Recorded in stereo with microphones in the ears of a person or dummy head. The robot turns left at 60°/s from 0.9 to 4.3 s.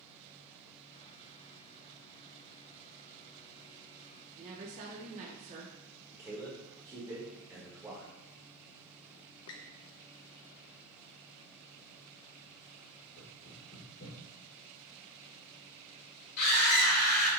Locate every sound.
4.3 s a woman speaking: 30° right (ahead or behind), 0.6 m
6.1 s a man speaking: 15° right (ahead or behind), 1.4 m
9.5 s a squeak: 70° left (ahead or behind), 0.5 m
13.2 s knocking: 65° left (ahead or behind), 1.7 m
16.4 s a scream: 75° left (ahead or behind), 2.0 m